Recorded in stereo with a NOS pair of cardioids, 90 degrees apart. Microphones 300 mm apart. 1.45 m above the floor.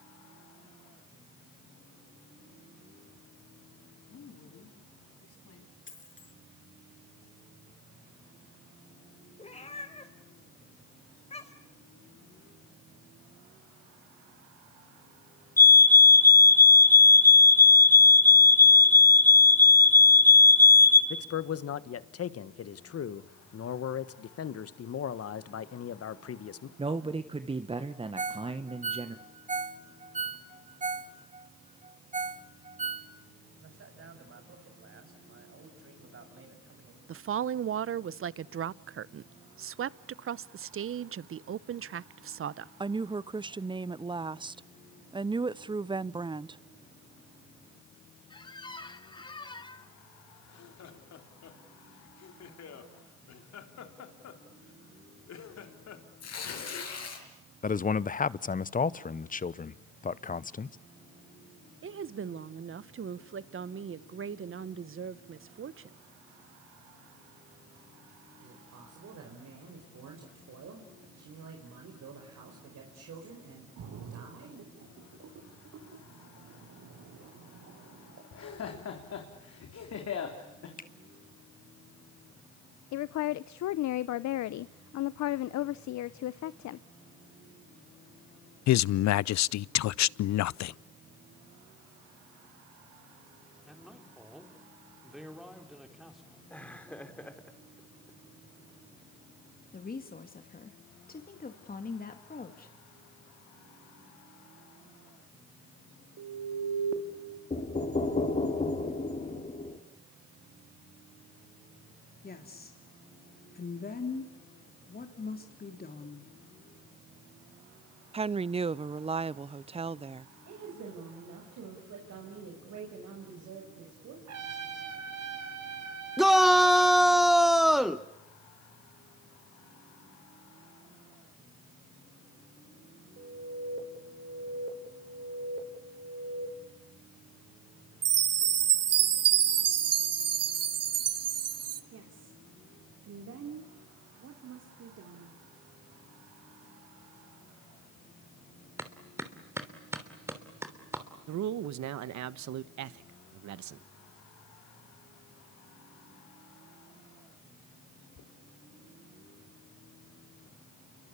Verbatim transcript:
Vicksburg was not yet taken, it is true, nor were its defenders demoralized by any of our previous... Nobody could be better than a kind and generous... I sat down to my book at last, my old dream about Lena coming. The falling water was like a drop curtain, swept across the stage of the open tract of Sauda. I knew her Christian name at last, and knew it through Van Brandt. That is one of the habits I must alter in the children, thought Constance. It has been long enough to inflict on me a great and undeserved misfortune. Is it possible that a man is born to toil, accumulate money, build a house, beget children, and die? Yeah. It required extraordinary barbarity on the part of an overseer to effect him. His Majesty touched nothing. At nightfall, they arrived in a castle. The resource of her, to think of pawning that brooch. Yes, and then what must be done? Henry knew of a reliable hotel there. It has been long enough to inflict on me a great and undeserved misfortune. Goal! Yes, and then what must be done? The rule was now an absolute ethic of medicine.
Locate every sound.
4.1 s a woman speaking: 55° left, 10 m
5.9 s a dropped coin: 25° left, 6.5 m
9.4 s a cat meowing: 20° left, 4 m
15.6 s a fire alarm: 10° left, 2.0 m
21.1 s a man speaking: 50° left, 1.5 m
26.8 s a man speaking: 20° right, 1.3 m
28.2 s a ringtone: 25° right, 1.6 m
33.5 s a man speaking: 45° right, 8 m
37.1 s a woman speaking: 45° right, 0.8 m
42.8 s a woman speaking: 15° right, 0.7 m
48.3 s a squeak: 15° left, 1.9 m
50.4 s laughter: 60° left, 4 m
56.2 s tearing paper: 60° left, 6.5 m
57.6 s a man speaking: 30° left, 1.1 m
61.8 s a woman speaking: 45° right, 1.5 m
68.4 s a man speaking: 60° right, 5 m
73.8 s a splash: 70° right, 9.5 m
78.3 s laughter: 60° left, 4 m
80.8 s a finger snap: 30° left, 1.7 m
82.9 s a woman speaking: 70° left, 0.7 m
88.7 s a man speaking: 65° left, 0.6 m
93.7 s a man speaking: straight ahead, 4.5 m
96.5 s laughter: 5° left, 4 m
99.7 s a woman speaking: 30° left, 2.5 m
106.2 s an alarm: 60° right, 2 m
107.5 s knocking: 25° left, 3.5 m
112.2 s a woman speaking: 30° left, 3 m
118.1 s a woman speaking: 20° right, 0.6 m
120.5 s a woman speaking: 65° right, 6 m
124.3 s a trumpet: 65° right, 4.5 m
126.2 s a shout: straight ahead, 1.0 m
133.2 s an alarm: 40° right, 7 m
138.0 s a chime: 55° right, 1.5 m
141.9 s a woman speaking: 55° right, 3.5 m
148.8 s a clap: 10° right, 3.5 m
151.3 s a man speaking: 70° right, 1.2 m
158.2 s knocking: 65° left, 3.5 m